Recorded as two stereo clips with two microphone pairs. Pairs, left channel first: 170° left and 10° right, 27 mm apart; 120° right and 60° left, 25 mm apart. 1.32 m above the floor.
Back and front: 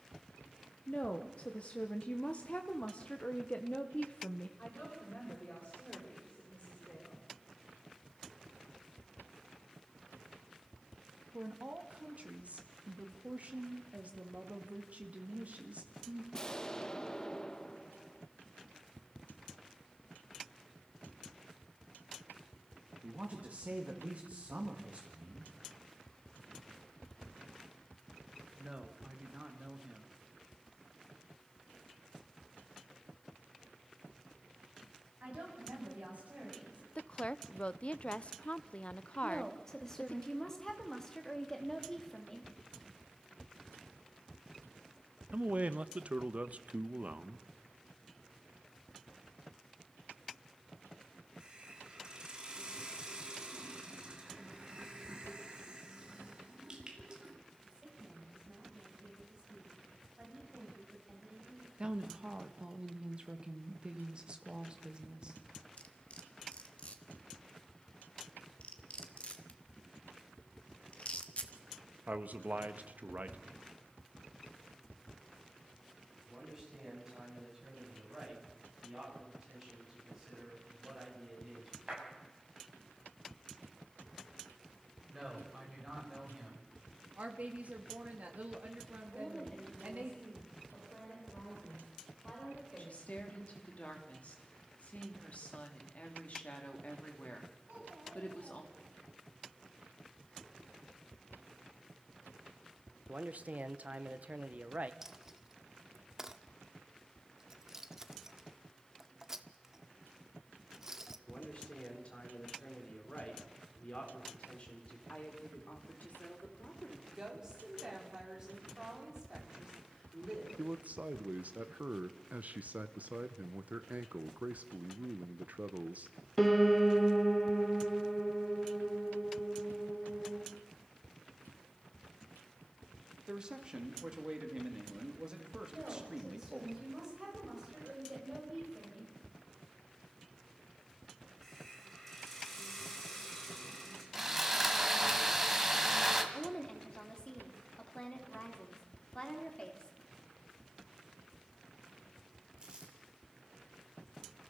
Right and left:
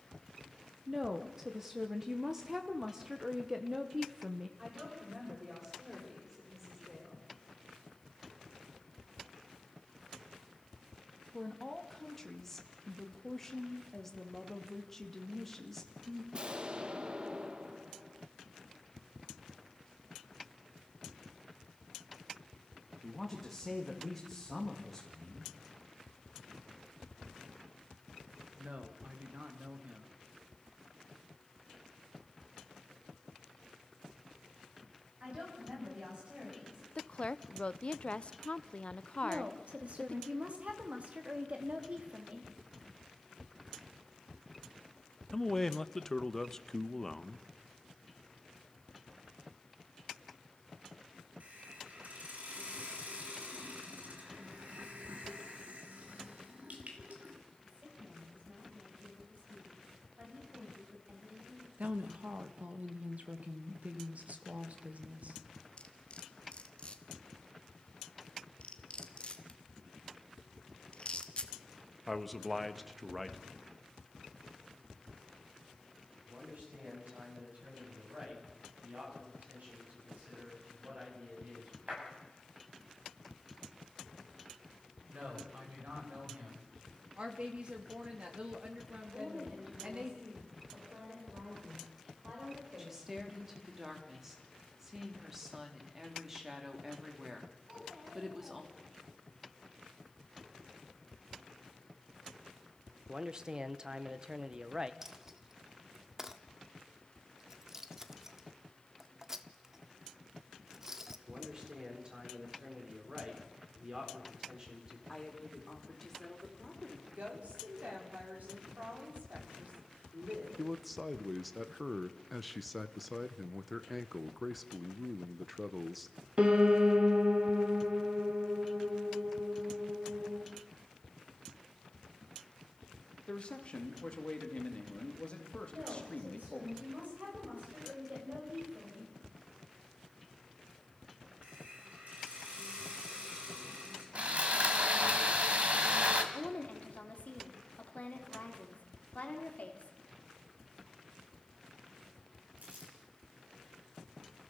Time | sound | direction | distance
0.9 | a woman speaking | 135° left | 1.1 m
4.6 | a woman speaking | 130° left | 7 m
11.3 | a woman speaking | 40° right | 1.9 m
16.3 | an explosion | 105° left | 0.7 m
23.0 | a woman speaking | 30° right | 2 m
28.6 | a man speaking | 40° left | 1.3 m
35.2 | a woman speaking | 25° left | 8.5 m
37.0 | a woman speaking | 155° right | 0.6 m
39.2 | a woman speaking | 100° left | 2.5 m
45.3 | a man speaking | 45° right | 0.9 m
51.4 | a hiss | 45° left | 3 m
57.6 | a woman speaking | 45° left | 7 m
61.8 | a woman speaking | 40° left | 1.7 m
65.8 | cutlery clinking | 160° right | 1.3 m
72.1 | a man speaking | 25° right | 1.3 m
76.3 | a man speaking | 60° left | 8.5 m
81.9 | a clap | 40° left | 8 m
85.0 | a man speaking | 65° left | 7.5 m
87.2 | a woman speaking | 15° left | 2.5 m
89.1 | a woman speaking | 90° left | 5 m
92.8 | a woman speaking | 135° left | 3.5 m
97.7 | a child speaking | 25° left | 8 m
103.1 | a man speaking | straight ahead | 1.1 m
105.0 | a dropped coin | 25° left | 0.9 m
111.3 | a man speaking | 125° left | 4 m
115.1 | a woman speaking | 165° left | 3.5 m
117.1 | a woman speaking | 55° left | 4.5 m
120.6 | a man speaking | 25° right | 1.1 m
126.4 | a piano | 85° left | 1.4 m
133.3 | a man speaking | 70° right | 2.0 m
135.7 | a woman speaking | 60° left | 5.5 m
141.4 | a hiss | 85° left | 4.5 m
144.2 | sawing | 60° left | 1.9 m
146.3 | a woman speaking | 140° right | 3 m
152.6 | crumpling | 45° left | 5.5 m